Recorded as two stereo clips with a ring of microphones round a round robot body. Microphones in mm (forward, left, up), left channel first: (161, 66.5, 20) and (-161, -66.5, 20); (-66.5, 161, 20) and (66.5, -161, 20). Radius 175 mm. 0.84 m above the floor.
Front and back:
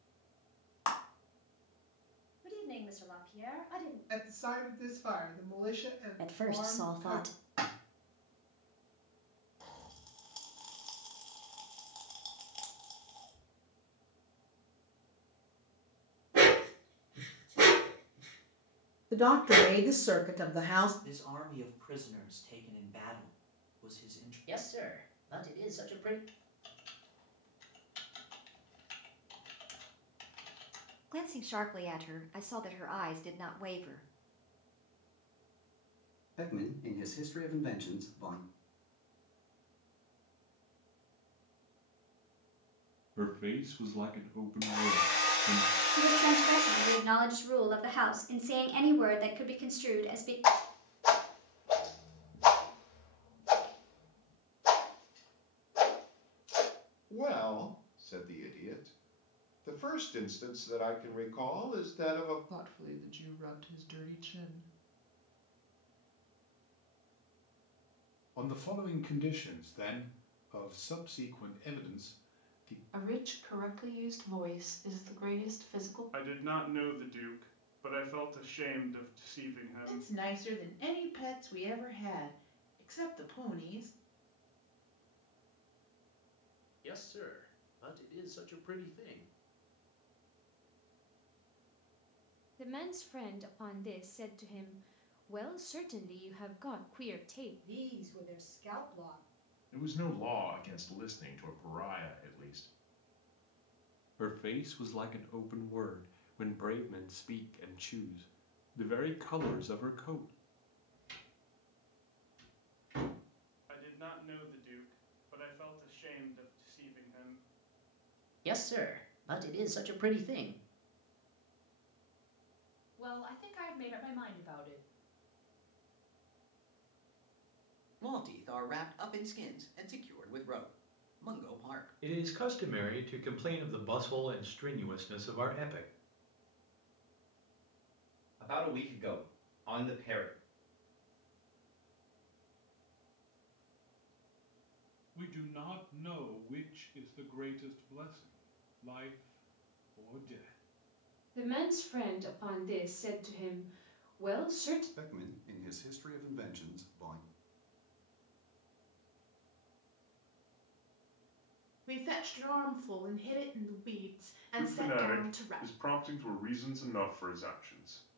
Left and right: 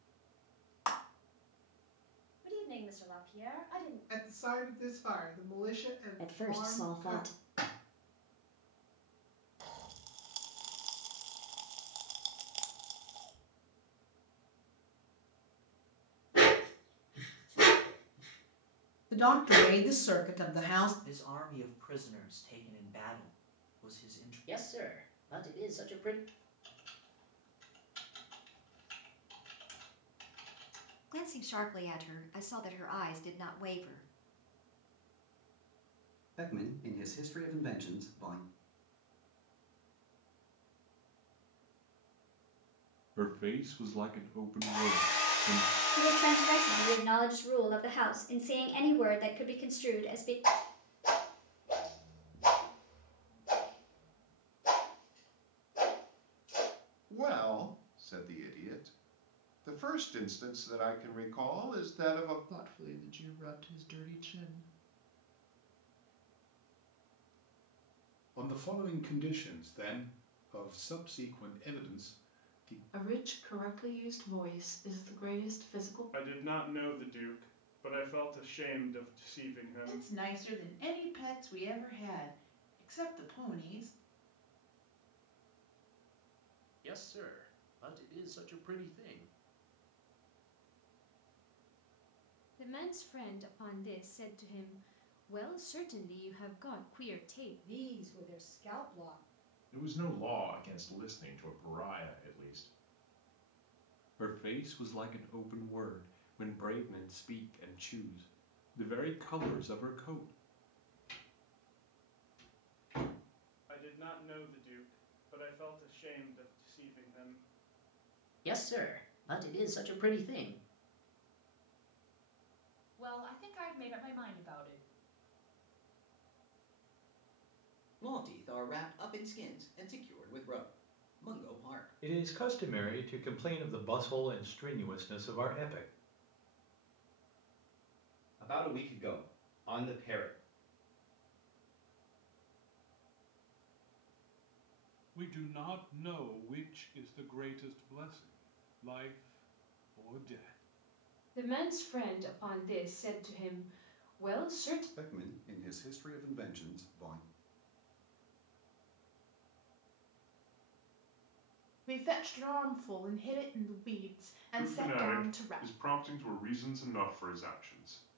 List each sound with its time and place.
0.9 s a clap: 70° left, 1.0 m
2.4 s a woman speaking: 115° left, 1.5 m
4.1 s a woman speaking: 155° left, 1.7 m
6.2 s a woman speaking: straight behind, 0.5 m
7.6 s a splash: 175° left, 2 m
9.6 s a pop: 65° right, 0.5 m
16.3 s a dog barking: 165° left, 1.5 m
19.1 s a woman speaking: 125° left, 0.7 m
21.0 s a man speaking: 150° left, 2.5 m
24.5 s a man speaking: 165° right, 2.5 m
26.3 s typing on a keyboard: 55° left, 0.9 m
31.1 s a woman speaking: 120° left, 0.5 m
36.4 s a man speaking: 25° left, 1.2 m
43.2 s a man speaking: 110° right, 1.0 m
44.6 s a hair dryer: 85° left, 0.7 m
46.0 s a woman speaking: 175° left, 0.9 m
50.4 s a whoosh: 45° left, 0.6 m
57.1 s a man speaking: 35° right, 0.8 m
62.5 s a woman speaking: 125° right, 0.9 m
68.4 s a man speaking: 60° left, 0.7 m
72.9 s a woman speaking: 170° left, 1.4 m
76.1 s a man speaking: 170° left, 1.0 m
79.9 s a woman speaking: 75° left, 1.3 m
86.8 s a man speaking: 25° right, 0.8 m
92.6 s a woman speaking: 110° left, 0.5 m
97.6 s a woman speaking: 175° right, 1.3 m
99.7 s a man speaking: 40° left, 1.1 m
104.2 s a man speaking: 70° left, 0.7 m
109.4 s a cupboard door: 140° left, 1.8 m
113.7 s a man speaking: 170° right, 1.2 m
118.5 s a man speaking: 160° left, 0.7 m
123.0 s a woman speaking: 25° left, 1.1 m
128.0 s a man speaking: 175° right, 0.8 m
132.0 s a man speaking: 170° right, 0.9 m
138.4 s a man speaking: 175° left, 1.3 m
145.2 s a man speaking: 90° right, 0.6 m
151.3 s a woman speaking: 145° left, 2 m
155.0 s a man speaking: 160° right, 0.8 m
161.9 s a woman speaking: 155° right, 0.9 m
164.6 s a man speaking: 100° left, 1.4 m